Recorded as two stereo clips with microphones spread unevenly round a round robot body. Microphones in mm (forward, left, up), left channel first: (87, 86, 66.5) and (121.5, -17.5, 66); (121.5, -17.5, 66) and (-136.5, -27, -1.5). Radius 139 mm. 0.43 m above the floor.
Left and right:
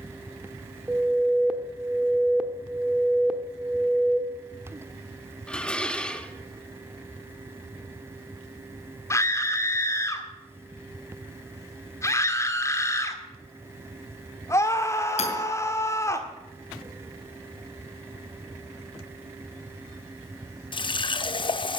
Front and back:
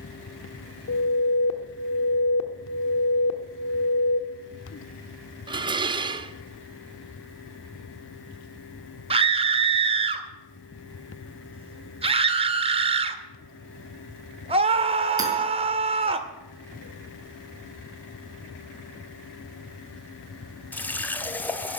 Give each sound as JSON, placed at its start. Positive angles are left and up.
{"t": 0.9, "sound": "an alarm", "azimuth_deg": 0, "distance_m": 1.1}
{"t": 5.5, "sound": "dishes clattering", "azimuth_deg": -175, "distance_m": 0.7}
{"t": 9.1, "sound": "a scream", "azimuth_deg": 155, "distance_m": 1.4}
{"t": 15.2, "sound": "hammering", "azimuth_deg": 110, "distance_m": 3.0}
{"t": 20.7, "sound": "a running tap", "azimuth_deg": 100, "distance_m": 0.6}